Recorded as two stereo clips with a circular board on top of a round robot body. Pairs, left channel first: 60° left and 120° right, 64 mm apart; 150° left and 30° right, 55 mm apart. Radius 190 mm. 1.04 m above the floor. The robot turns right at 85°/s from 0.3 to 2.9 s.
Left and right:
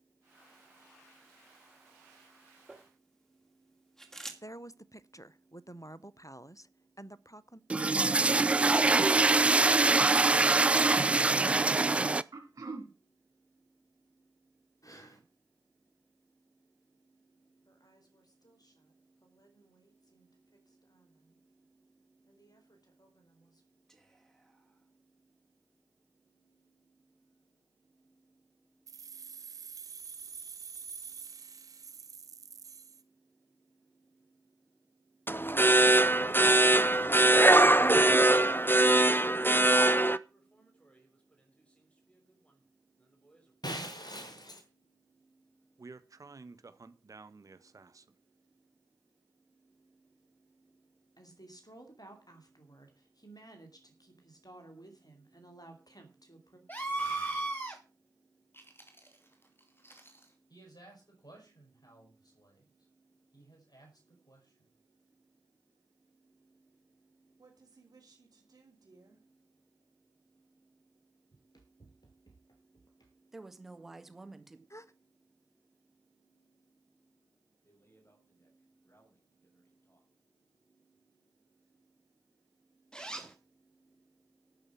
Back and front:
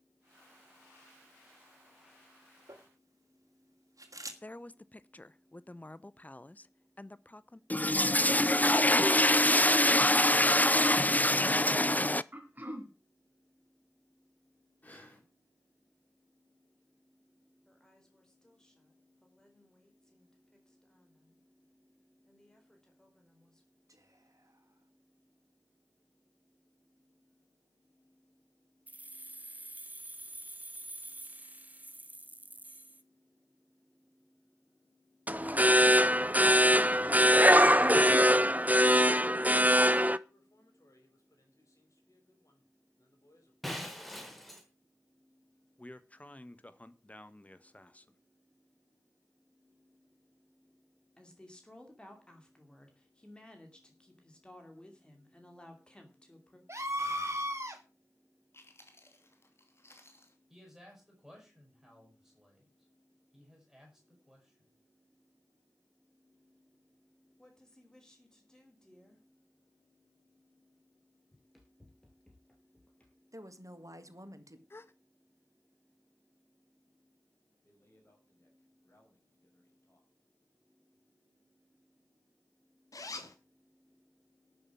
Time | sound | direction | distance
2.7 | crumpling | 40° right | 2.5 m
4.4 | a woman speaking | 90° left | 0.8 m
7.7 | a toilet flushing | 175° right | 0.8 m
12.3 | throat clearing | 85° right | 2.5 m
14.8 | breathing | 90° left | 3.5 m
17.6 | a woman speaking | 75° left | 4.5 m
23.9 | whispering | 20° right | 2.5 m
28.9 | keys jangling | 90° right | 0.9 m
35.3 | an alarm | 20° left | 0.9 m
40.3 | a man speaking | 130° left | 5.5 m
43.6 | breaking glass | 65° left | 1.2 m
45.8 | a man speaking | 145° right | 1.7 m
51.2 | a woman speaking | 80° left | 2.5 m
56.7 | a scream | 5° left | 1.6 m
58.5 | chewing | 115° left | 3 m
60.5 | a man speaking | 55° left | 7 m
67.4 | a woman speaking | 130° right | 4.5 m
71.3 | running footsteps | 50° left | 1.2 m
73.3 | a woman speaking | 35° right | 2 m
74.7 | a gasp | 105° left | 0.7 m
77.6 | a man speaking | 110° left | 6 m
82.9 | a zipper | 140° left | 0.9 m